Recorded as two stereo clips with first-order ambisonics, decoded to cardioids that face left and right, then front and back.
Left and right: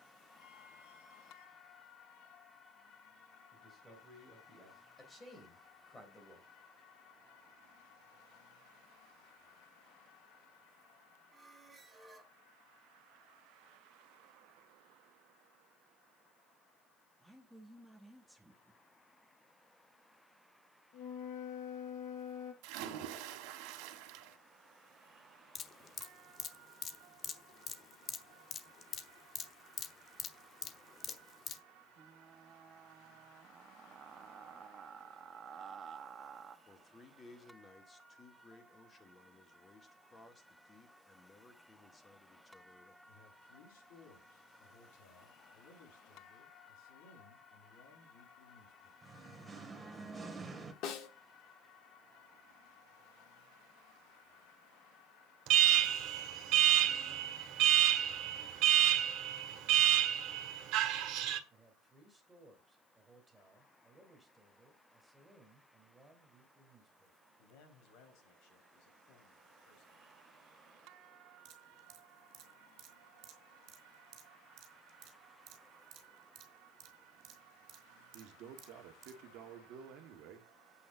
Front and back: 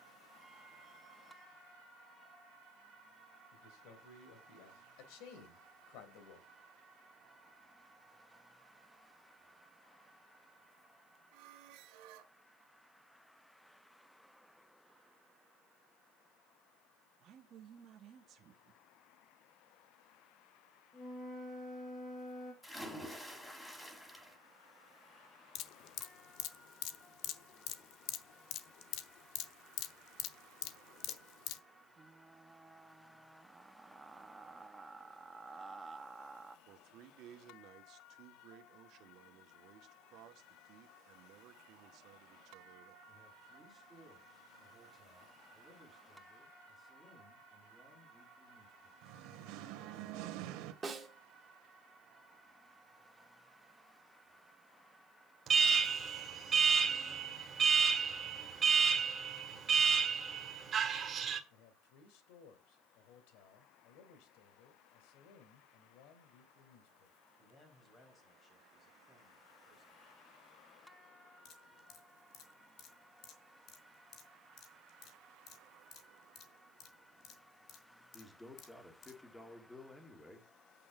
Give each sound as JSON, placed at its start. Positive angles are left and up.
{"t": 0.4, "sound": "a violin", "azimuth_deg": 100, "distance_m": 5.0}
{"t": 3.5, "sound": "a man speaking", "azimuth_deg": -15, "distance_m": 3.5}
{"t": 5.0, "sound": "a man speaking", "azimuth_deg": 10, "distance_m": 3.0}
{"t": 11.3, "sound": "a squeak", "azimuth_deg": -170, "distance_m": 2.0}
{"t": 17.2, "sound": "a woman speaking", "azimuth_deg": 180, "distance_m": 1.1}
{"t": 20.9, "sound": "a flute", "azimuth_deg": 60, "distance_m": 4.0}
{"t": 22.6, "sound": "a splash", "azimuth_deg": -85, "distance_m": 1.8}
{"t": 25.6, "sound": "dripping", "azimuth_deg": 30, "distance_m": 1.0}
{"t": 32.0, "sound": "frying", "azimuth_deg": -110, "distance_m": 0.9}
{"t": 36.7, "sound": "a man speaking", "azimuth_deg": 160, "distance_m": 2.0}
{"t": 43.1, "sound": "a man speaking", "azimuth_deg": 90, "distance_m": 4.5}
{"t": 49.0, "sound": "singing", "azimuth_deg": -165, "distance_m": 1.6}
{"t": 50.8, "sound": "a snare drum", "azimuth_deg": 110, "distance_m": 2.0}
{"t": 55.5, "sound": "an alarm", "azimuth_deg": -115, "distance_m": 1.9}
{"t": 61.5, "sound": "a man speaking", "azimuth_deg": -5, "distance_m": 2.5}
{"t": 67.4, "sound": "a man speaking", "azimuth_deg": 70, "distance_m": 4.5}
{"t": 71.5, "sound": "dripping", "azimuth_deg": -45, "distance_m": 3.5}
{"t": 78.1, "sound": "a man speaking", "azimuth_deg": -85, "distance_m": 1.8}